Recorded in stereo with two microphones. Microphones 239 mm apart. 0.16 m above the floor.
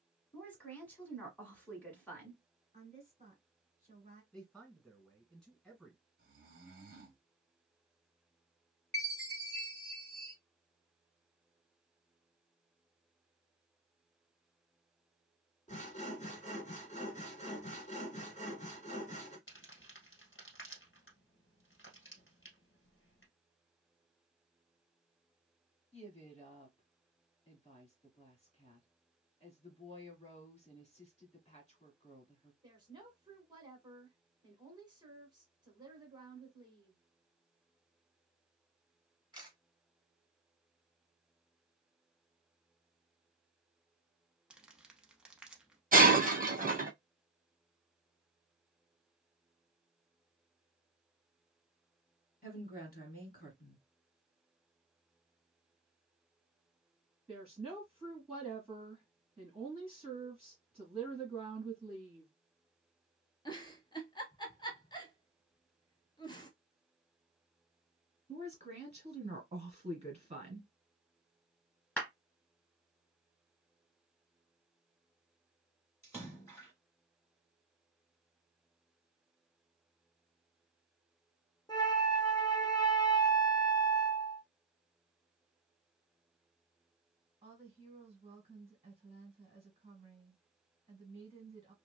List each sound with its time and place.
0.3 s a woman speaking: 5° left (ahead or behind), 1.4 m
2.7 s a woman speaking: 25° right (ahead or behind), 1.7 m
4.3 s a man speaking: centre (ahead or behind), 2 m
6.2 s snoring: 40° right (ahead or behind), 1.1 m
8.9 s a chime: 45° left (ahead or behind), 1.8 m
15.7 s sawing: 30° left (ahead or behind), 1.5 m
19.5 s crumpling: 60° left (ahead or behind), 1.6 m
25.9 s a woman speaking: 25° left (ahead or behind), 1.8 m
32.6 s a woman speaking: 20° right (ahead or behind), 1.4 m
39.3 s a camera shutter: 20° right (ahead or behind), 1.7 m
44.5 s crumpling: 5° right (ahead or behind), 0.7 m
45.9 s breaking glass: 35° right (ahead or behind), 0.9 m
52.4 s a woman speaking: 40° left (ahead or behind), 1.8 m
57.3 s a woman speaking: 5° right (ahead or behind), 1.6 m
63.5 s a giggle: 20° left (ahead or behind), 0.7 m
68.3 s a woman speaking: 30° right (ahead or behind), 1.9 m
72.0 s a clap: 5° left (ahead or behind), 1.8 m
76.0 s a splash: 15° left (ahead or behind), 1.9 m
81.7 s a flute: 20° left (ahead or behind), 0.6 m
87.4 s a woman speaking: 25° right (ahead or behind), 1.7 m